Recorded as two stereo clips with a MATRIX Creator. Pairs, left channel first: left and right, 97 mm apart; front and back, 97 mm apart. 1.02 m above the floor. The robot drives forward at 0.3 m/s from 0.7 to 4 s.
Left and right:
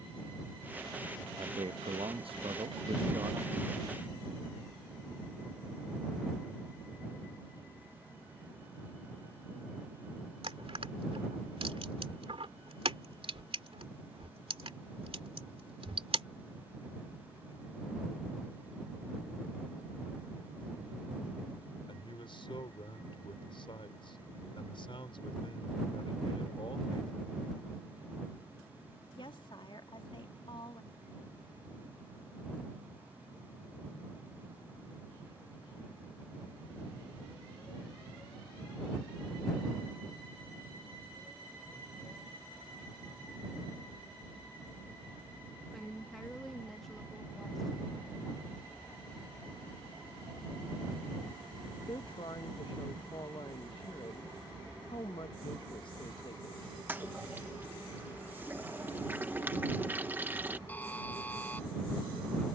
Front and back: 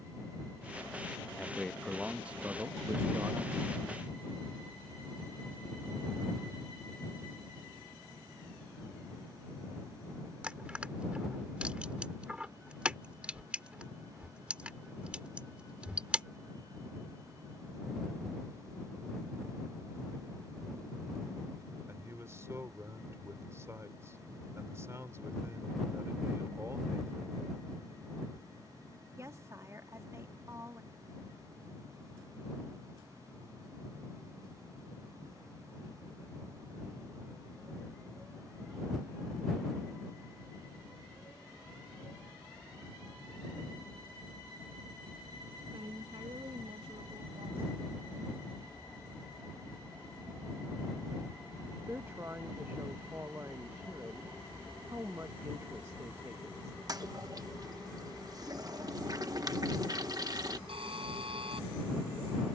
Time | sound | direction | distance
1.4 | a man speaking | 80° right | ?
10.4 | crushing | 105° right | ?
21.9 | a man speaking | 120° left | ?
29.2 | a woman speaking | 120° left | ?
45.7 | a woman speaking | straight behind | ?
51.9 | a woman speaking | 115° left | ?
56.9 | a toilet flushing | 155° right | ?
60.7 | a buzzer | 165° left | ?